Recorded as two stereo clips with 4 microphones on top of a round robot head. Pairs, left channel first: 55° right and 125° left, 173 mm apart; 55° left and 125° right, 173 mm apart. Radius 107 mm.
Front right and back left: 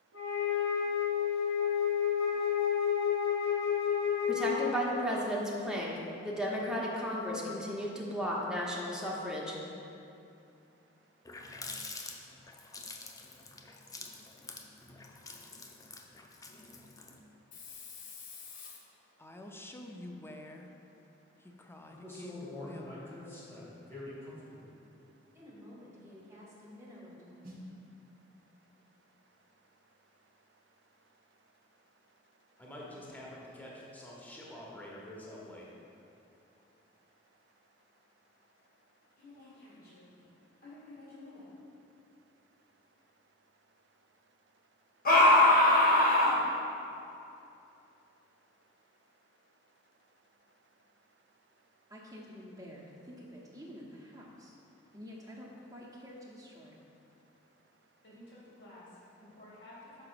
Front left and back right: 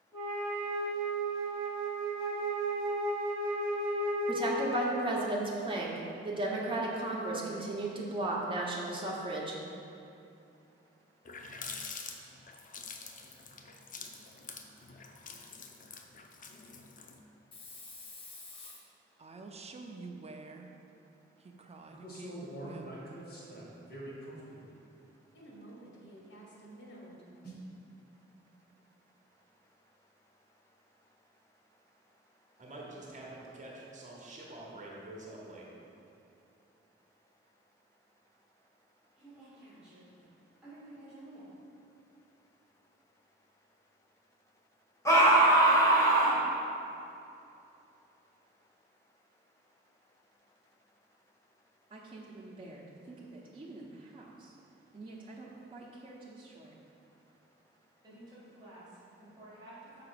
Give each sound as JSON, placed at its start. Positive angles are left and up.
{"t": 0.1, "sound": "a flute", "azimuth_deg": -60, "distance_m": 2.5}
{"t": 4.3, "sound": "a woman speaking", "azimuth_deg": -150, "distance_m": 1.3}
{"t": 11.2, "sound": "a running tap", "azimuth_deg": 15, "distance_m": 0.6}
{"t": 17.5, "sound": "a hiss", "azimuth_deg": -10, "distance_m": 0.9}
{"t": 19.2, "sound": "a woman speaking", "azimuth_deg": -120, "distance_m": 0.7}
{"t": 21.9, "sound": "a man speaking", "azimuth_deg": 25, "distance_m": 2.5}
{"t": 25.4, "sound": "a woman speaking", "azimuth_deg": 50, "distance_m": 2.0}
{"t": 27.4, "sound": "a snare drum", "azimuth_deg": 85, "distance_m": 1.4}
{"t": 32.6, "sound": "a man speaking", "azimuth_deg": -130, "distance_m": 1.3}
{"t": 39.2, "sound": "a woman speaking", "azimuth_deg": -45, "distance_m": 2.0}
{"t": 45.0, "sound": "a scream", "azimuth_deg": -20, "distance_m": 2.5}
{"t": 51.9, "sound": "a woman speaking", "azimuth_deg": -170, "distance_m": 1.0}
{"t": 58.0, "sound": "a woman speaking", "azimuth_deg": -60, "distance_m": 3.0}